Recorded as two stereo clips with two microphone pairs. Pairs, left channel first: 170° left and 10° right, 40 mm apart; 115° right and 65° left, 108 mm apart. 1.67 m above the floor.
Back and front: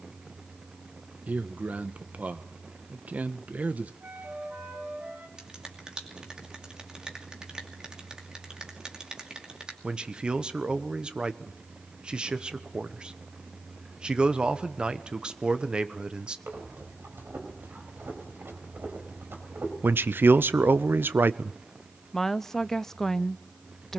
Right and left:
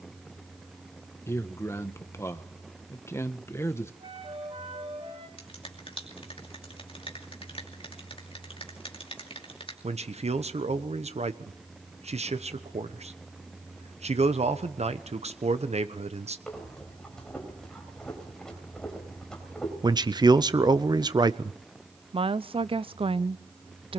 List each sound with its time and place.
1.3 s a man speaking: 55° right, 0.9 m
4.0 s a flute: 30° left, 2.5 m
5.4 s a finger snap: 85° right, 2.5 m
9.8 s a man speaking: 55° left, 1.0 m
16.5 s breathing: 30° right, 3.5 m
19.8 s a man speaking: 15° left, 0.7 m
22.1 s a woman speaking: 90° left, 0.5 m